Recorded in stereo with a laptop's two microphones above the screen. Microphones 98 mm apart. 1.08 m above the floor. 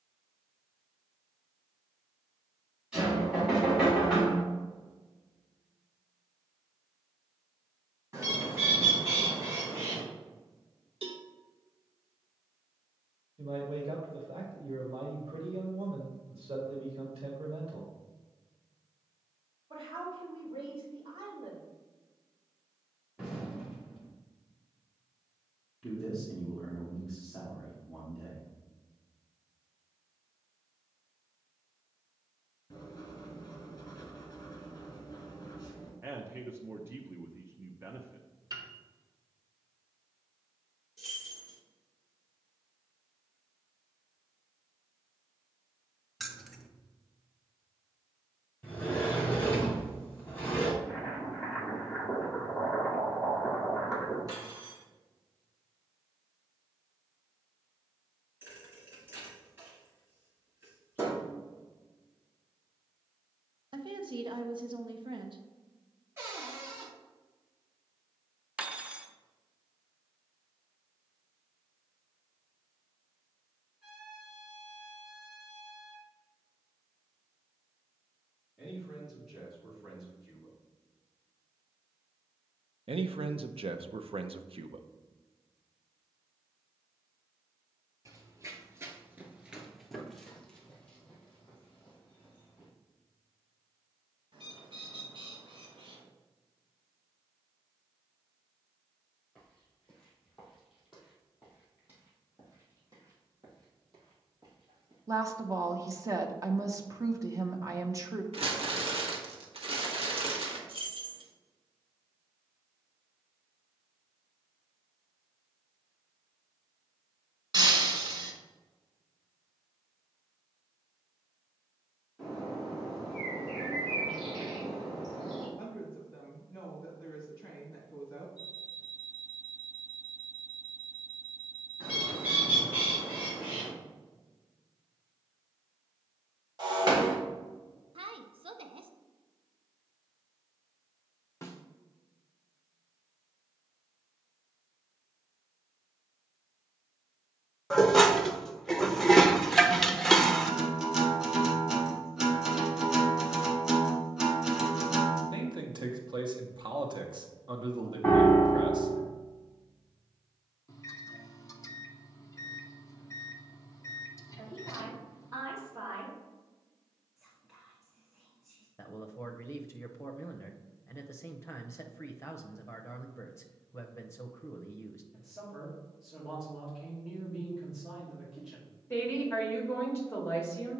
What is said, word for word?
You might wake up to the fact that you're a mighty pretty young woman and suddenly become temperamental. But how can we raise the island? Do this and you will earn a week's salary in one day. And hate us more deeply with each new benefit. I fancied I was his only friend. Any friends of Jeff's were friends of Cuba. Any friends of Jeff's were friends of Cuba. Last of all, he said, I must prove to him I am true. Hundreds of them know that there is a train that goes out. Hi, so desu. Same thing takes place in politics under the liberty of the press. thirty-five. I spy. Sometimes it seems she's... That will afford relief to your poor milliner, and at the same time set free thousands of our darling birds, who have been so cruelly used. At supper, Sir Launcelot came near being consigned to the kitchen. Katie, are you going to the Lyceum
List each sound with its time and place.
2.9 s knocking: 10° right (ahead or behind), 2.5 m
8.1 s a bird: 30° right (ahead or behind), 1.8 m
11.0 s a cowbell: 80° right, 1.0 m
13.4 s a man speaking: 75° right (ahead or behind), 1.6 m
19.7 s a woman speaking: 65° right (ahead or behind), 2.5 m
23.2 s an explosion: 10° right (ahead or behind), 1.3 m
25.8 s a man speaking: 5° left (ahead or behind), 1.2 m
32.7 s writing: 40° left (ahead or behind), 1.6 m
36.0 s a man speaking: 25° right (ahead or behind), 0.6 m
38.5 s a piano: 40° right (ahead or behind), 0.9 m
41.0 s keys jangling: centre (ahead or behind), 1.9 m
46.2 s keys jangling: centre (ahead or behind), 0.6 m
48.6 s a sliding door: 20° left (ahead or behind), 1.8 m
50.8 s boiling: 5° left (ahead or behind), 1.6 m
54.3 s cutlery clinking: 35° right (ahead or behind), 2.5 m
58.4 s a thud: 25° right (ahead or behind), 2.5 m
63.7 s a woman speaking: 55° right (ahead or behind), 0.7 m
66.2 s a cupboard door: 25° right (ahead or behind), 1.9 m
68.6 s cutlery clinking: 15° right (ahead or behind), 0.8 m
73.8 s a trumpet: 5° right (ahead or behind), 3 m
78.6 s a man speaking: 5° right (ahead or behind), 2.5 m
82.9 s a man speaking: 75° right (ahead or behind), 0.5 m
88.0 s running footsteps: 35° right (ahead or behind), 1.6 m; by 92.7 s 20° left (ahead or behind), 4 m
94.3 s a bird: 70° right (ahead or behind), 1.8 m
99.3 s footsteps: 15° left (ahead or behind), 3 m; by 105.0 s 55° right (ahead or behind), 3.5 m
105.1 s a woman speaking: 35° right (ahead or behind), 0.8 m
108.3 s crumpling: 80° right, 1.4 m
110.7 s keys jangling: 70° right (ahead or behind), 0.8 m
117.5 s breaking glass: 50° right (ahead or behind), 1.6 m
122.2 s a bird: centre (ahead or behind), 2.5 m
125.6 s a woman speaking: 25° left (ahead or behind), 2 m
128.4 s an alarm clock: 5° right (ahead or behind), 2.5 m
131.8 s a bird: 20° right (ahead or behind), 2.5 m
136.6 s breaking glass: 50° right (ahead or behind), 1.6 m
137.9 s a woman speaking: 70° right (ahead or behind), 0.6 m
141.4 s a snare drum: 30° left (ahead or behind), 0.6 m
147.7 s dishes clattering: 5° left (ahead or behind), 0.6 m
150.2 s a guitar: 5° right (ahead or behind), 0.9 m
155.3 s a man speaking: 50° right (ahead or behind), 1.0 m
158.0 s a piano: 15° left (ahead or behind), 1.3 m
160.7 s a microwave: 35° left (ahead or behind), 0.5 m
164.4 s a woman speaking: 30° right (ahead or behind), 2.5 m
167.2 s whispering: centre (ahead or behind), 0.8 m
168.8 s a man speaking: 30° left (ahead or behind), 0.7 m
175.1 s a man speaking: 5° right (ahead or behind), 1.4 m
178.9 s a woman speaking: 25° left (ahead or behind), 1.3 m